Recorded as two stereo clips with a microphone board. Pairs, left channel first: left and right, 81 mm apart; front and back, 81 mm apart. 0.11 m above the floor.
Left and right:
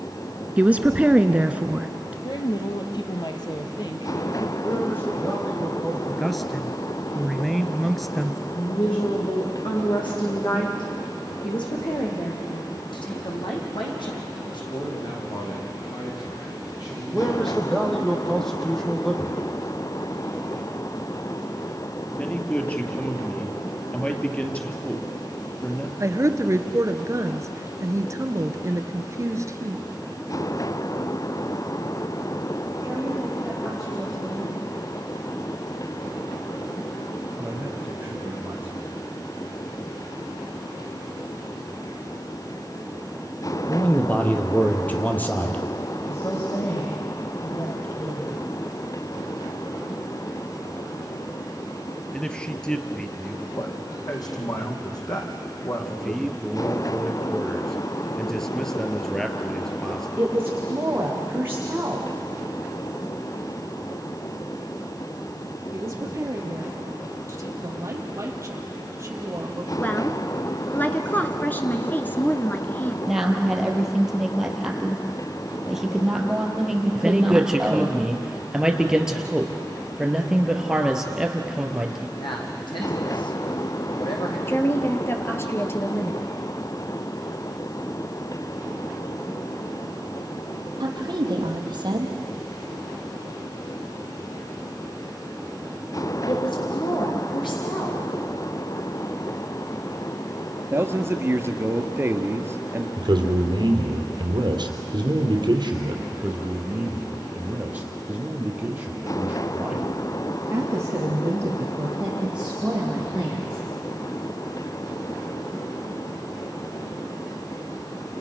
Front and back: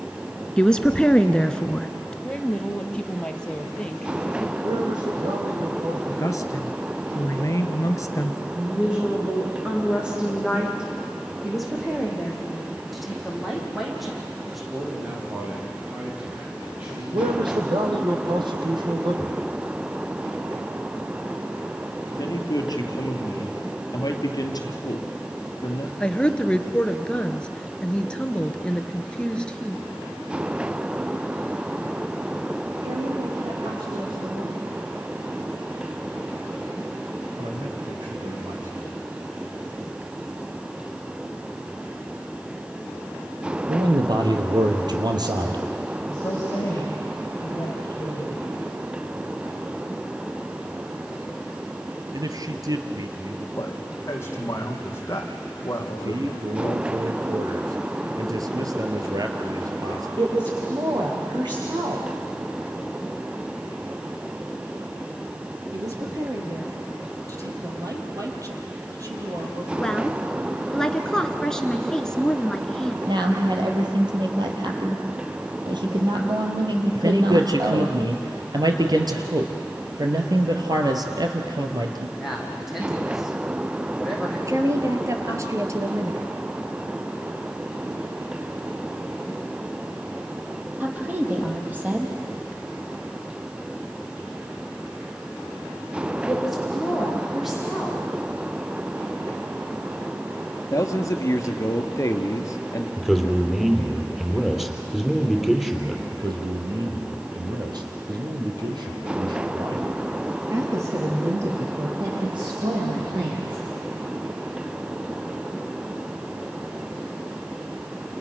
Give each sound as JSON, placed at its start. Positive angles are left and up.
{"t": 0.6, "sound": "a woman speaking", "azimuth_deg": -60, "distance_m": 1.2}
{"t": 2.2, "sound": "a woman speaking", "azimuth_deg": 75, "distance_m": 2.0}
{"t": 4.6, "sound": "a man speaking", "azimuth_deg": 155, "distance_m": 5.5}
{"t": 6.1, "sound": "a man speaking", "azimuth_deg": 0, "distance_m": 1.5}
{"t": 8.6, "sound": "a woman speaking", "azimuth_deg": 100, "distance_m": 6.5}
{"t": 11.4, "sound": "a woman speaking", "azimuth_deg": 90, "distance_m": 5.5}
{"t": 14.7, "sound": "a man speaking", "azimuth_deg": 110, "distance_m": 8.5}
{"t": 17.1, "sound": "a man speaking", "azimuth_deg": 175, "distance_m": 3.5}
{"t": 22.1, "sound": "a man speaking", "azimuth_deg": 20, "distance_m": 2.5}
{"t": 26.0, "sound": "a woman speaking", "azimuth_deg": -75, "distance_m": 1.5}
{"t": 32.8, "sound": "a woman speaking", "azimuth_deg": -175, "distance_m": 5.5}
{"t": 37.4, "sound": "a man speaking", "azimuth_deg": -160, "distance_m": 7.0}
{"t": 43.7, "sound": "a man speaking", "azimuth_deg": 155, "distance_m": 3.0}
{"t": 46.0, "sound": "a woman speaking", "azimuth_deg": 45, "distance_m": 6.5}
{"t": 52.1, "sound": "a man speaking", "azimuth_deg": 165, "distance_m": 1.9}
{"t": 53.5, "sound": "a man speaking", "azimuth_deg": 55, "distance_m": 4.0}
{"t": 55.8, "sound": "a man speaking", "azimuth_deg": 175, "distance_m": 2.5}
{"t": 60.2, "sound": "a woman speaking", "azimuth_deg": -155, "distance_m": 7.0}
{"t": 65.7, "sound": "a woman speaking", "azimuth_deg": -140, "distance_m": 4.0}
{"t": 69.8, "sound": "a woman speaking", "azimuth_deg": 70, "distance_m": 1.2}
{"t": 73.1, "sound": "a woman speaking", "azimuth_deg": -175, "distance_m": 3.5}
{"t": 77.0, "sound": "a man speaking", "azimuth_deg": -170, "distance_m": 2.5}
{"t": 82.2, "sound": "a man speaking", "azimuth_deg": 95, "distance_m": 4.5}
{"t": 84.5, "sound": "a woman speaking", "azimuth_deg": 140, "distance_m": 2.0}
{"t": 90.8, "sound": "a woman speaking", "azimuth_deg": -115, "distance_m": 3.5}
{"t": 96.3, "sound": "a woman speaking", "azimuth_deg": 90, "distance_m": 4.5}
{"t": 100.7, "sound": "a man speaking", "azimuth_deg": -40, "distance_m": 1.8}
{"t": 103.0, "sound": "a man speaking", "azimuth_deg": -95, "distance_m": 3.5}
{"t": 106.1, "sound": "a man speaking", "azimuth_deg": -160, "distance_m": 4.0}
{"t": 110.5, "sound": "a woman speaking", "azimuth_deg": -135, "distance_m": 2.5}
{"t": 112.0, "sound": "a woman speaking", "azimuth_deg": -170, "distance_m": 5.0}